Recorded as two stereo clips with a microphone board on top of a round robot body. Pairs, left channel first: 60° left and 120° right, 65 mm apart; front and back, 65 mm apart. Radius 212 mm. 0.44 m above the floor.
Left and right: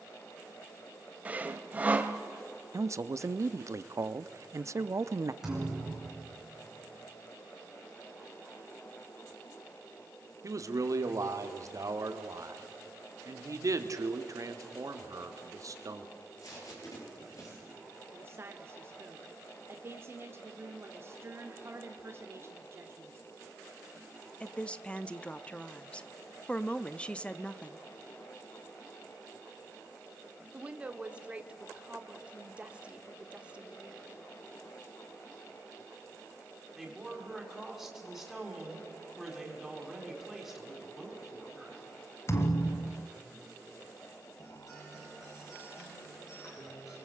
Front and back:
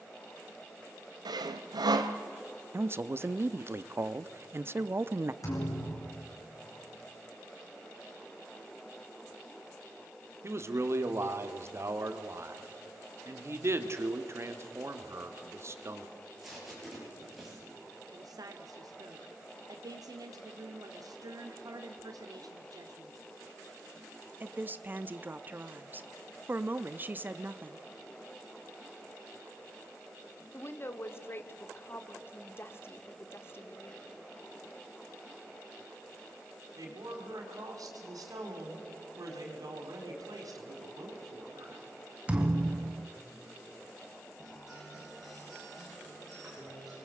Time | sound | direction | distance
1.2 | sawing | 170° left | 1.4 m
2.7 | a man speaking | 140° right | 1.0 m
5.4 | a thud | 35° right | 4.5 m
10.4 | a man speaking | 140° right | 2 m
16.2 | tape being pulled | 95° left | 9.5 m
18.1 | a woman speaking | 170° right | 1.8 m
24.4 | a woman speaking | 130° left | 0.9 m
30.5 | a woman speaking | 50° right | 1.8 m
36.8 | a woman speaking | 150° left | 4.5 m
42.3 | a thud | 105° left | 0.6 m
44.4 | a guitar | 95° left | 8 m